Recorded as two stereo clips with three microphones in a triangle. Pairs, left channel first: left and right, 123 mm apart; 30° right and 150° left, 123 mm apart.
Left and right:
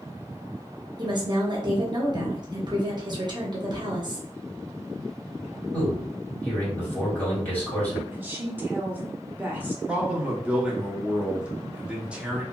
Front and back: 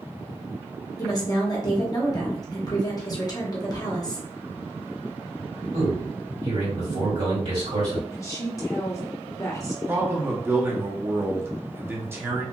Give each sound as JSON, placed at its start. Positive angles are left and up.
{"t": 1.0, "sound": "a woman speaking", "azimuth_deg": -70, "distance_m": 1.0}
{"t": 5.7, "sound": "a man speaking", "azimuth_deg": 160, "distance_m": 1.8}
{"t": 8.1, "sound": "a woman speaking", "azimuth_deg": -35, "distance_m": 0.7}
{"t": 9.9, "sound": "a man speaking", "azimuth_deg": -160, "distance_m": 0.6}